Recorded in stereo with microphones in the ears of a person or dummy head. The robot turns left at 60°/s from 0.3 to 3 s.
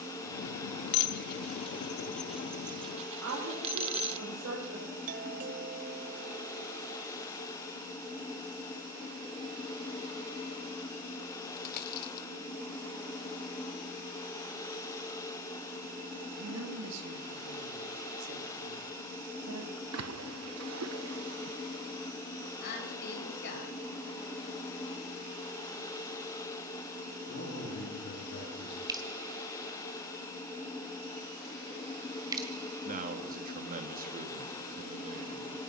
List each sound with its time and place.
0.9 s dishes clattering: 60° left (ahead or behind), 0.6 m; by 4.2 s 35° right (ahead or behind), 0.6 m
3.2 s a woman speaking: 85° right, 5 m
5.1 s a doorbell: 40° right (ahead or behind), 1.3 m
11.6 s a dropped coin: 50° left (ahead or behind), 1.7 m
16.4 s a woman speaking: 85° right, 3.5 m
19.9 s a splash: 75° right (ahead or behind), 1.4 m
22.6 s a woman speaking: 60° left (ahead or behind), 7.5 m
27.3 s a man speaking: 55° left (ahead or behind), 9.5 m
28.9 s dripping: 15° right (ahead or behind), 2 m
32.9 s a man speaking: 40° right (ahead or behind), 1.9 m